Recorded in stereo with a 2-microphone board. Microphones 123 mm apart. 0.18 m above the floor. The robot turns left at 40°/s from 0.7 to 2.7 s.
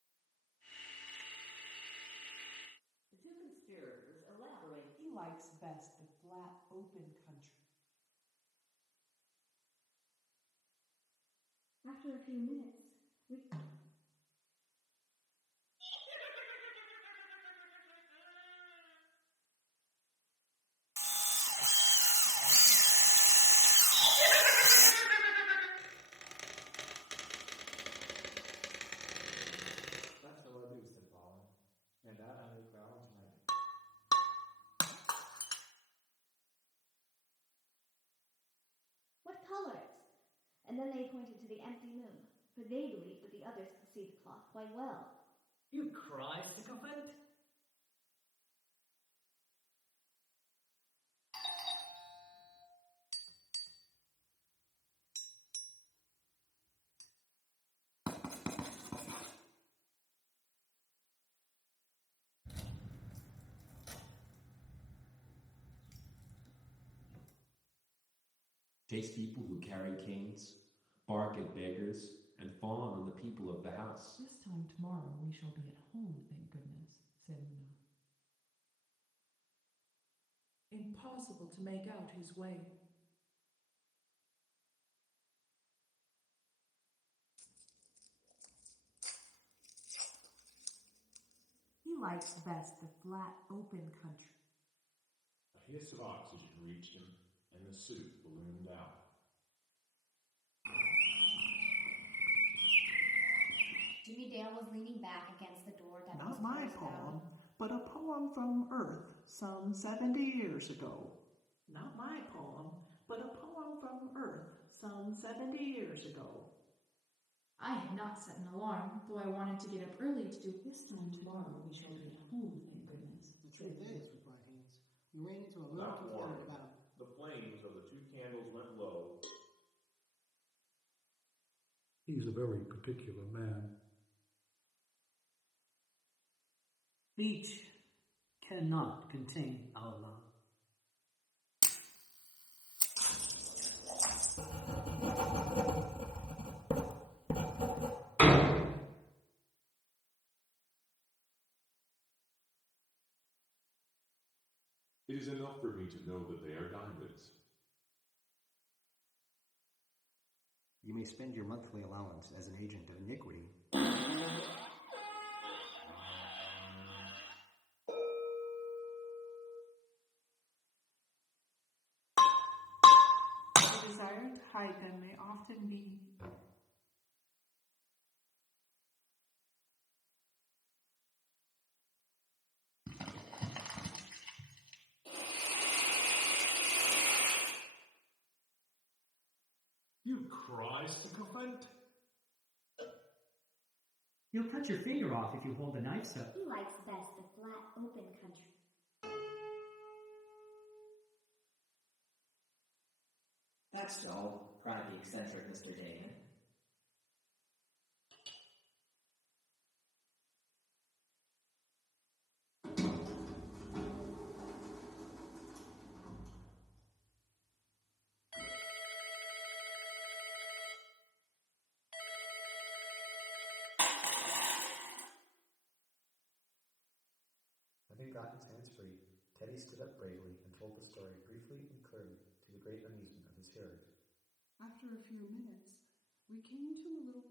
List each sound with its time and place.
3.1 s a woman speaking: 65° left (ahead or behind), 4 m
5.0 s a woman speaking: 5° left (ahead or behind), 3.5 m
11.8 s a woman speaking: 45° left (ahead or behind), 2.5 m
13.5 s a snare drum: centre (ahead or behind), 3 m
15.8 s laughter: 75° left (ahead or behind), 4.5 m
21.0 s a drill: 25° right (ahead or behind), 0.8 m
23.9 s laughter: centre (ahead or behind), 2 m
25.8 s a squeak: 5° left (ahead or behind), 1.2 m
30.2 s a man speaking: 50° left (ahead or behind), 5 m
33.5 s breaking glass: 40° left (ahead or behind), 0.7 m
39.2 s a woman speaking: 5° right (ahead or behind), 4 m
45.7 s a man speaking: 15° left (ahead or behind), 1.8 m
51.3 s a doorbell: 10° left (ahead or behind), 1.9 m
53.1 s tapping: 30° right (ahead or behind), 0.5 m
58.1 s writing: 15° right (ahead or behind), 1.5 m
62.5 s keys jangling: 5° left (ahead or behind), 2.5 m
68.9 s a man speaking: 5° left (ahead or behind), 3.5 m
74.2 s a woman speaking: 15° right (ahead or behind), 1.0 m
80.7 s a woman speaking: 20° left (ahead or behind), 2 m
87.4 s tearing paper: 70° left (ahead or behind), 0.6 m
91.8 s a woman speaking: 20° right (ahead or behind), 1.4 m
95.5 s a man speaking: 40° left (ahead or behind), 4.5 m
100.7 s a bird: 20° right (ahead or behind), 1.4 m
104.0 s a woman speaking: 5° left (ahead or behind), 3.5 m
106.1 s a woman speaking: 30° left (ahead or behind), 1.2 m
111.7 s a woman speaking: 20° left (ahead or behind), 1.9 m
117.6 s a woman speaking: 5° right (ahead or behind), 3 m
120.6 s a woman speaking: 65° left (ahead or behind), 6.5 m
123.4 s a man speaking: 35° left (ahead or behind), 1.3 m
125.7 s a man speaking: 65° left (ahead or behind), 6 m
129.2 s a cowbell: 45° left (ahead or behind), 0.8 m
132.1 s a man speaking: 15° left (ahead or behind), 1.6 m
137.2 s a man speaking: 20° left (ahead or behind), 1.0 m
141.6 s a camera shutter: 40° left (ahead or behind), 0.7 m
143.0 s tearing paper: 75° left (ahead or behind), 4 m
144.4 s writing: 55° left (ahead or behind), 1.6 m
148.2 s a door slam: 15° left (ahead or behind), 1.2 m
155.1 s a man speaking: centre (ahead or behind), 5.5 m
160.8 s a man speaking: 25° left (ahead or behind), 1.1 m
163.7 s a cupboard door: 45° left (ahead or behind), 1.8 m
167.9 s a bell: 80° left, 6.5 m
172.2 s breaking glass: 25° left (ahead or behind), 2.5 m
173.7 s a woman speaking: 25° left (ahead or behind), 1.4 m
176.2 s knocking: 5° left (ahead or behind), 1.5 m
182.9 s crumpling: 10° right (ahead or behind), 1.3 m
185.1 s a hiss: 60° left (ahead or behind), 7.5 m
190.1 s a man speaking: 40° left (ahead or behind), 2 m
192.8 s a cowbell: 45° left (ahead or behind), 0.8 m
194.3 s a man speaking: 15° right (ahead or behind), 1.7 m
196.3 s a woman speaking: 40° left (ahead or behind), 2 m
199.0 s a piano: centre (ahead or behind), 2.0 m
203.7 s a man speaking: 80° left, 7.5 m
208.1 s a clink: 40° left (ahead or behind), 2 m
212.6 s a sliding door: centre (ahead or behind), 4.5 m
218.3 s a ringtone: 15° right (ahead or behind), 1.3 m
223.8 s crushing: 20° right (ahead or behind), 1.1 m
227.9 s a man speaking: 20° left (ahead or behind), 5.5 m
234.6 s a woman speaking: 40° left (ahead or behind), 1.7 m